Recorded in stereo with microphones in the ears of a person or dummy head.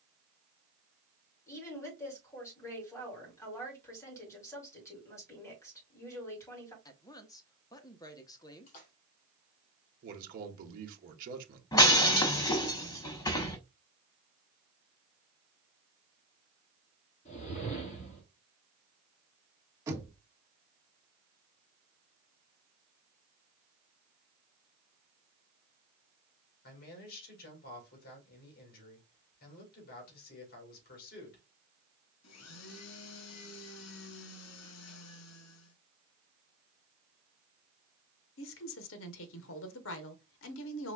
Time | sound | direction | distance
1.5 | a woman speaking | 15° left (ahead or behind) | 2.5 m
6.8 | a woman speaking | 20° left (ahead or behind) | 0.9 m
8.7 | a splash | 40° left (ahead or behind) | 1.5 m
10.0 | a man speaking | 45° right (ahead or behind) | 1.1 m
11.7 | breaking glass | 20° left (ahead or behind) | 0.8 m
17.2 | a whoosh | 40° left (ahead or behind) | 3.5 m
19.9 | knocking | 15° right (ahead or behind) | 1.2 m
26.6 | a man speaking | 55° left (ahead or behind) | 2 m
32.2 | a blender | 85° left | 1.3 m
38.4 | a woman speaking | 70° left (ahead or behind) | 0.9 m